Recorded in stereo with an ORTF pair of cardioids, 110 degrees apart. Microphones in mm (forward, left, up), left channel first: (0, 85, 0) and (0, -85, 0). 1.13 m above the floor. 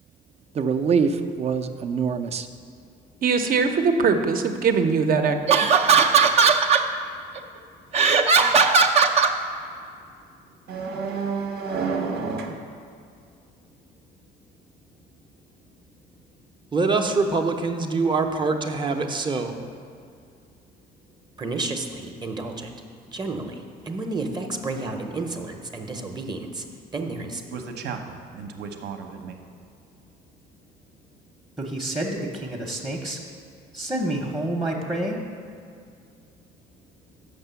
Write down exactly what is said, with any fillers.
The relief was enormous. He is here for the purpose of giving you that act. Let us Republicans do our part to have it so. Perniciously indulgent, generally, and when the effects break out in insolence and disobedience, then there is... was the chapel into which Otter would make. So he said to the king of the snakes, "Send me home, I pray."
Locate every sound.
0.6 s a man speaking: 35° right, 0.5 m
3.2 s a woman speaking: 50° right, 0.7 m
5.5 s laughter: 35° right, 0.5 m
10.7 s a squeak: 65° right, 0.9 m
16.7 s a man speaking: 25° right, 0.7 m
21.4 s a woman speaking: 25° right, 0.8 m
27.5 s a man speaking: 70° right, 0.9 m
31.6 s a man speaking: 15° right, 0.8 m